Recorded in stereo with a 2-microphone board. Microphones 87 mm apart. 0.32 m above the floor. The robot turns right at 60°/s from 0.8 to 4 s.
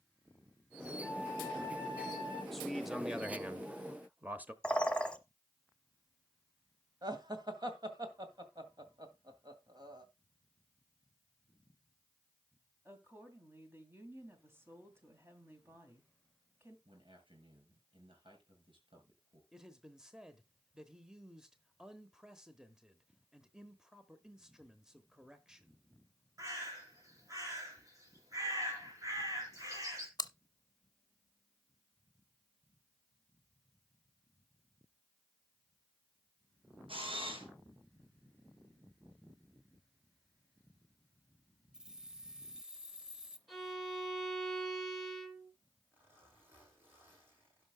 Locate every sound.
1.0 s a flute: straight behind, 9.5 m; by 2.4 s 95° right, 9.5 m
2.5 s a man speaking: 5° left (ahead or behind), 0.8 m; by 4.5 s 20° right (ahead or behind), 0.8 m
4.6 s a bird: 10° left (ahead or behind), 1.0 m
7.0 s laughter: 50° right (ahead or behind), 2.0 m
12.8 s a woman speaking: 25° right (ahead or behind), 2.5 m
16.9 s a man speaking: 70° right (ahead or behind), 4.5 m
19.5 s a man speaking: 5° right (ahead or behind), 0.9 m
26.4 s a bird: 40° right (ahead or behind), 4 m
30.2 s chewing: 50° left (ahead or behind), 0.7 m
36.9 s a camera shutter: 85° right, 3 m
41.7 s keys jangling: 10° right (ahead or behind), 0.7 m
43.5 s a violin: centre (ahead or behind), 2 m
45.9 s a zipper: 20° right (ahead or behind), 8 m